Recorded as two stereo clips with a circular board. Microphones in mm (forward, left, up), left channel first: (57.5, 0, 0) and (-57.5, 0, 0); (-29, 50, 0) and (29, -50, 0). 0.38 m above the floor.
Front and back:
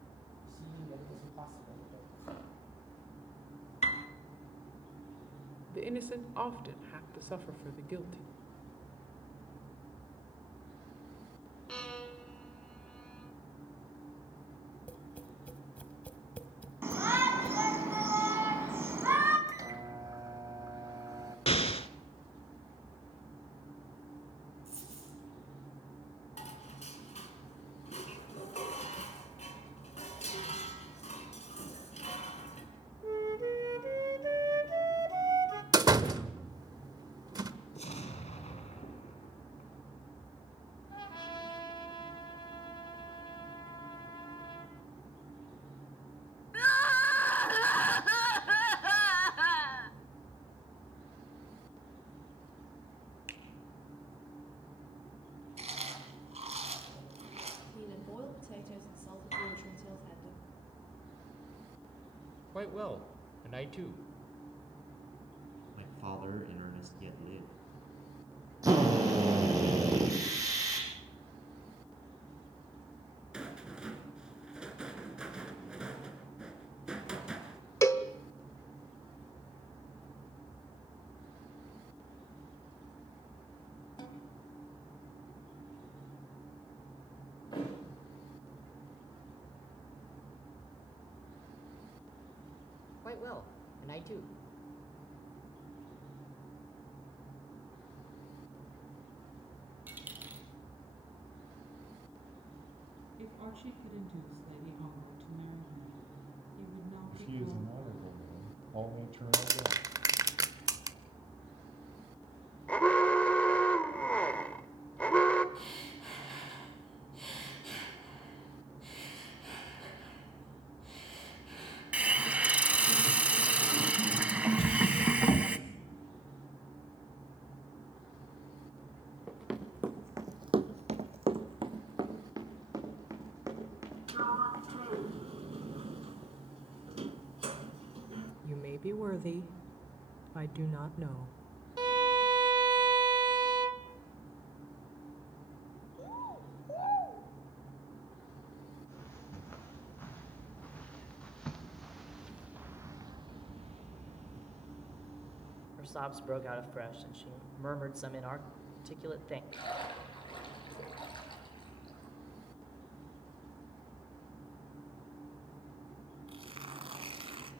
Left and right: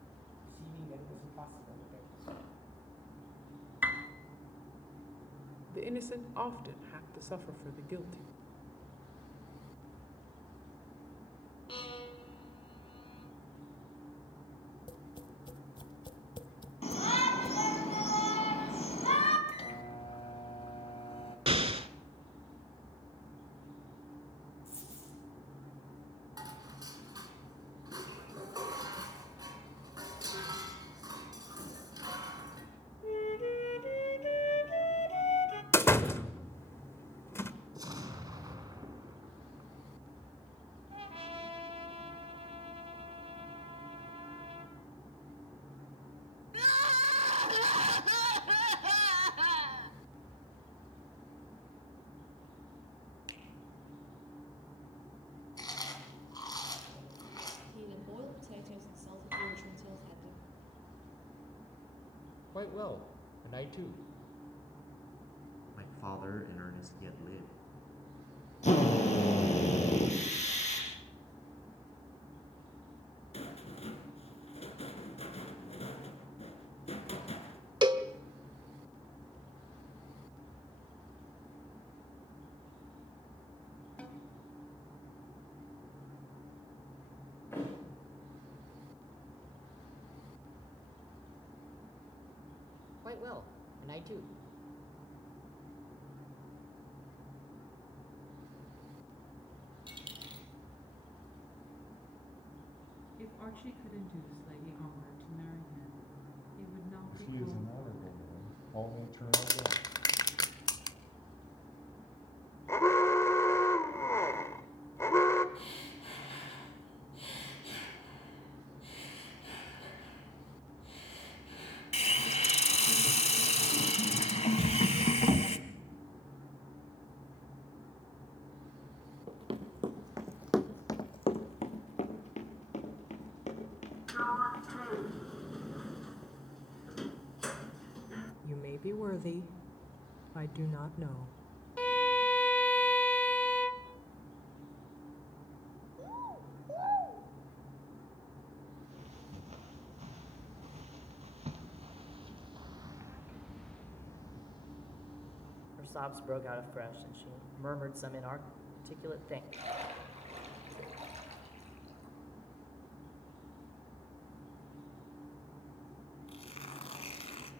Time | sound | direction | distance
0.5 | a man speaking | 130° right | 3 m
2.1 | a thud | 70° left | 8 m
3.8 | a piano | 15° left | 1.7 m
5.7 | a woman speaking | 115° right | 1.4 m
11.7 | a violin | 80° left | 1.5 m
14.9 | tapping | 75° left | 1.0 m
16.8 | a shout | 110° left | 4 m
19.5 | a microwave | 125° left | 2.0 m
21.5 | an explosion | 30° right | 0.8 m
24.6 | a dropped coin | 155° left | 8.5 m
26.4 | dishes clattering | 5° right | 3 m
33.0 | a flute | 125° left | 1.2 m
35.7 | a door slam | 170° left | 1.1 m
37.8 | an explosion | 5° right | 2.5 m
40.9 | a trumpet | 40° right | 3 m
46.5 | crying | 75° right | 0.7 m
53.3 | a finger snap | 110° right | 1.8 m
55.6 | chewing | 175° left | 3.5 m
57.7 | a woman speaking | 70° right | 7.5 m
59.3 | a piano | 15° left | 8 m
62.5 | a man speaking | 90° left | 1.4 m
65.8 | a man speaking | 175° right | 3.5 m
68.6 | a drill | 120° left | 7.5 m
73.3 | a rattle | 100° left | 2.5 m
77.8 | a cowbell | 50° right | 1.4 m
84.0 | a snare drum | 45° left | 3 m
87.5 | a thud | 50° left | 9 m
93.0 | a man speaking | 35° right | 1.2 m
99.9 | a dropped coin | 105° right | 3 m
103.2 | a woman speaking | 165° right | 4.5 m
107.1 | a man speaking | 165° left | 1.9 m
109.3 | crushing | 145° left | 0.8 m
112.7 | an alarm | 70° left | 1.1 m
115.5 | breathing | 85° left | 7.5 m
121.9 | a hiss | 105° left | 0.9 m
124.6 | a drawer | 35° right | 1.9 m
129.3 | running footsteps | 95° right | 2.5 m
134.1 | a sliding door | 155° right | 0.8 m
138.4 | a woman speaking | 140° left | 0.8 m
141.8 | a violin | 170° right | 1.1 m
146.0 | a bird | 15° right | 1.4 m
148.9 | footsteps | 70° right | 6.5 m
155.8 | a man speaking | 105° right | 1.4 m
159.5 | a splash | 45° right | 4.5 m
166.3 | tearing paper | 145° left | 1.9 m